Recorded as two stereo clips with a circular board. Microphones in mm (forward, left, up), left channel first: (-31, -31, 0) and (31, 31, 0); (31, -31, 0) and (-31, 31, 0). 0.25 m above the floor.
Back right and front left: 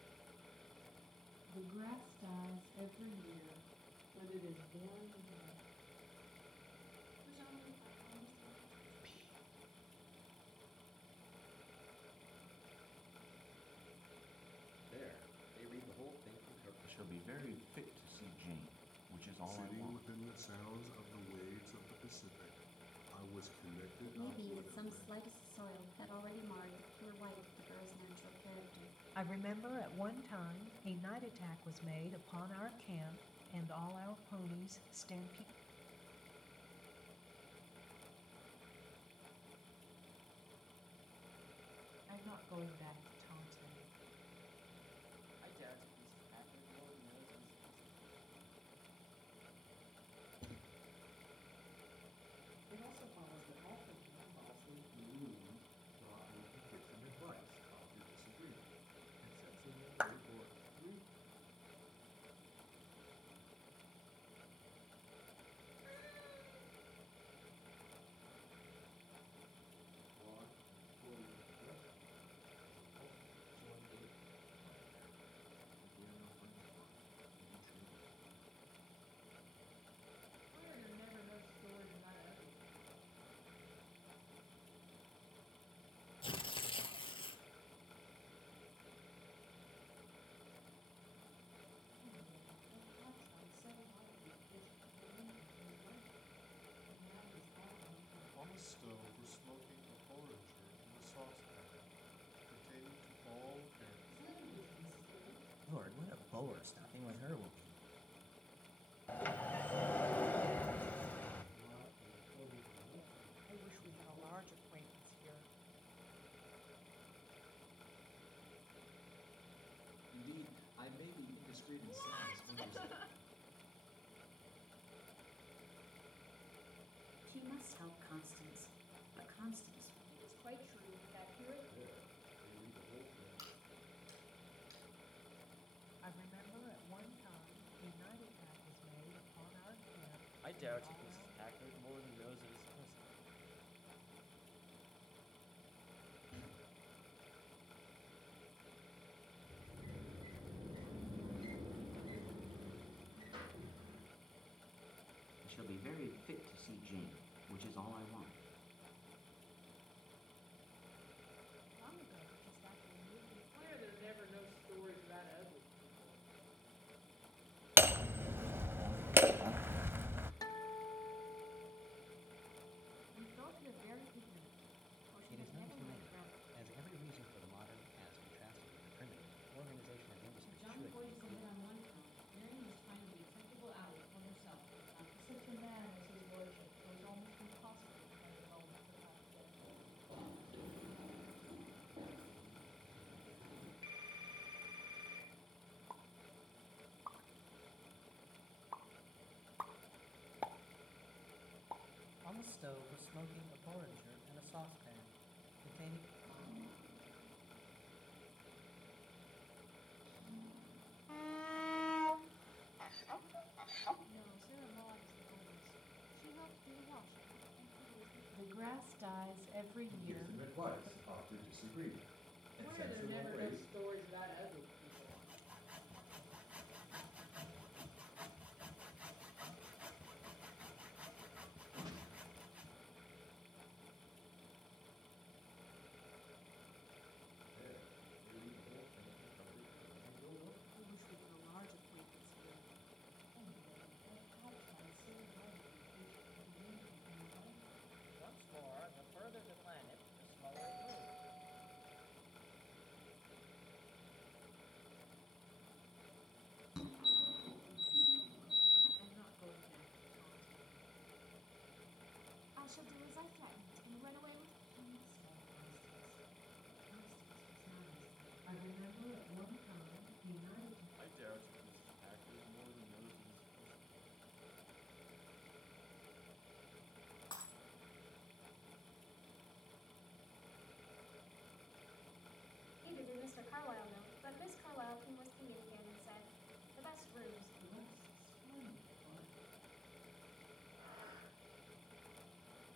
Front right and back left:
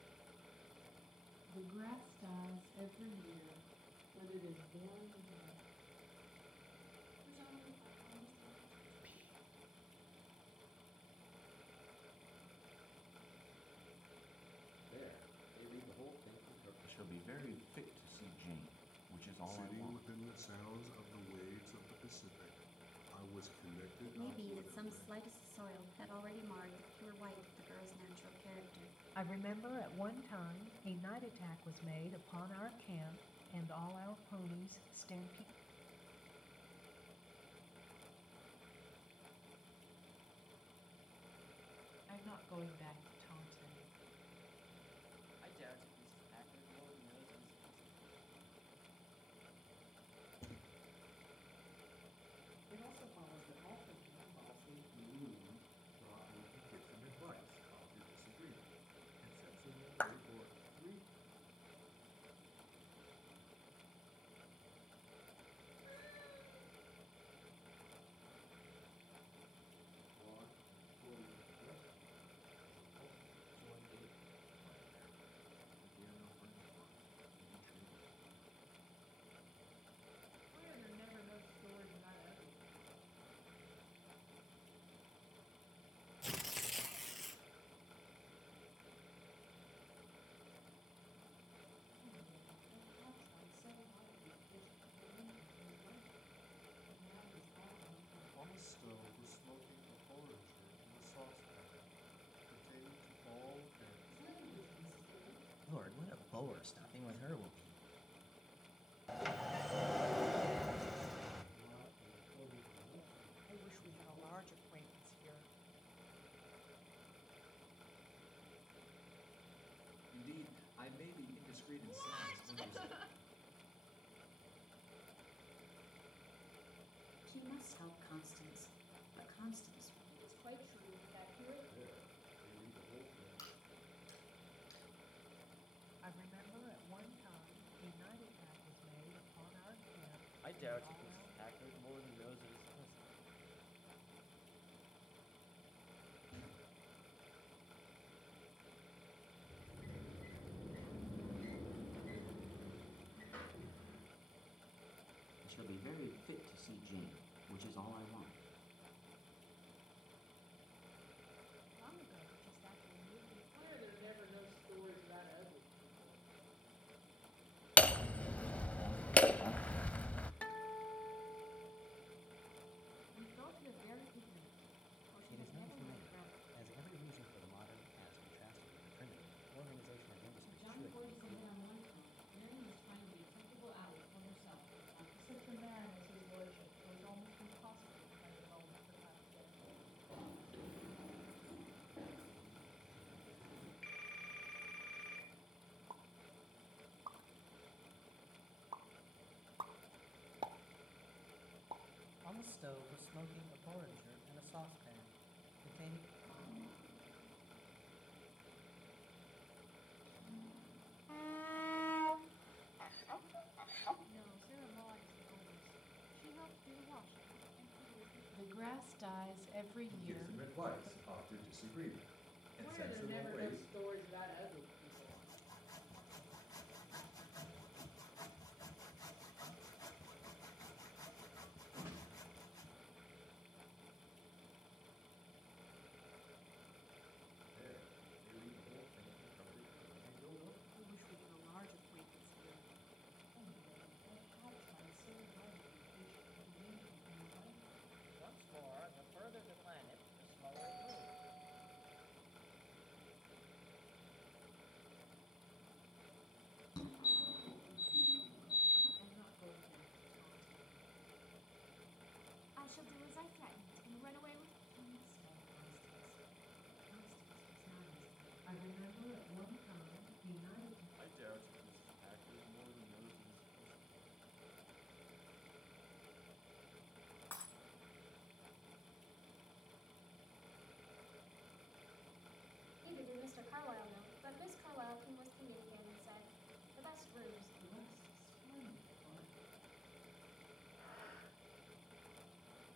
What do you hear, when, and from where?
1.5 s a woman speaking: 60° left, 2 m; by 5.7 s 95° left, 4.5 m
7.2 s a woman speaking: 70° left, 7 m
9.0 s whispering: 110° left, 0.9 m
14.9 s a man speaking: 55° right, 3.5 m
16.8 s a man speaking: 5° right, 1.4 m
19.5 s a man speaking: 90° right, 2 m
24.0 s a woman speaking: 135° right, 2 m
29.1 s a woman speaking: 55° right, 0.9 m
42.1 s a woman speaking: 20° left, 1.8 m
45.4 s a man speaking: 55° left, 1.7 m
50.4 s a thud: 10° left, 1.4 m
52.7 s a man speaking: 20° left, 4 m
54.9 s a man speaking: 20° left, 6 m
56.5 s a man speaking: 80° left, 3.5 m
60.0 s a clap: 10° right, 0.9 m
65.8 s a cat meowing: 50° right, 5.5 m
70.1 s a man speaking: 15° right, 10 m
73.5 s a man speaking: 105° right, 2 m
80.5 s a woman speaking: 75° left, 2 m
86.2 s tearing paper: 135° right, 1.2 m
92.0 s a woman speaking: straight ahead, 6.5 m
98.3 s a man speaking: 45° right, 1.7 m
104.1 s a woman speaking: 95° right, 8.5 m
105.7 s a man speaking: 25° left, 1.2 m
109.1 s a sliding door: 140° right, 1.1 m
111.5 s a man speaking: 60° right, 7.5 m
113.5 s a woman speaking: 15° left, 0.9 m
120.1 s a man speaking: 100° right, 3.5 m
121.8 s laughter: 160° right, 1.0 m
127.3 s a woman speaking: 15° right, 3 m
130.1 s a woman speaking: 95° left, 6 m
131.7 s a man speaking: 55° left, 2.5 m
133.4 s a crack: straight ahead, 7 m
136.0 s a woman speaking: 170° right, 1.1 m
140.4 s a man speaking: 25° right, 0.9 m
146.3 s a thud: 30° right, 9 m
149.4 s a sliding door: 25° left, 8 m
155.4 s a man speaking: 65° right, 2 m
161.8 s a woman speaking: 75° left, 1.0 m
163.5 s a woman speaking: 105° left, 4.5 m
167.8 s hammering: 15° left, 0.5 m
170.4 s a guitar: 115° right, 1.0 m
173.1 s a woman speaking: 5° right, 1.9 m
175.3 s a man speaking: 25° right, 1.1 m
180.5 s a woman speaking: 45° right, 7.5 m
185.1 s a woman speaking: 55° left, 8 m
189.6 s running footsteps: 60° left, 8 m; by 193.7 s 40° left, 9 m
193.8 s a phone ringing: 40° left, 2 m
195.9 s a pop: 115° left, 0.5 m
202.2 s a man speaking: 90° left, 1.3 m
206.1 s dripping: 25° left, 2 m
211.1 s a shout: 75° right, 1.0 m
214.1 s a woman speaking: 115° right, 1.9 m
218.3 s a woman speaking: 50° left, 1.6 m
219.9 s a man speaking: 45° left, 8.5 m
222.6 s a woman speaking: 10° left, 5 m
224.9 s sawing: 25° right, 1.6 m
231.7 s a whoosh: 75° left, 5 m
237.6 s a man speaking: 150° right, 2.5 m
240.7 s a woman speaking: 110° right, 2.5 m
243.3 s a woman speaking: 55° left, 6 m
248.2 s a man speaking: 175° right, 1.4 m
250.6 s a doorbell: 95° left, 5 m
256.8 s a fire alarm: 40° right, 3 m
259.0 s a woman speaking: 65° right, 3 m
262.6 s a woman speaking: 20° left, 1.8 m
264.7 s a woman speaking: 100° right, 8 m
268.4 s a woman speaking: 25° left, 9.5 m
271.0 s a man speaking: 95° left, 1.5 m
277.3 s breaking glass: 110° right, 5.5 m
282.8 s a woman speaking: 170° left, 2.5 m
287.6 s a woman speaking: 40° left, 9.5 m
290.8 s breathing: 30° left, 4 m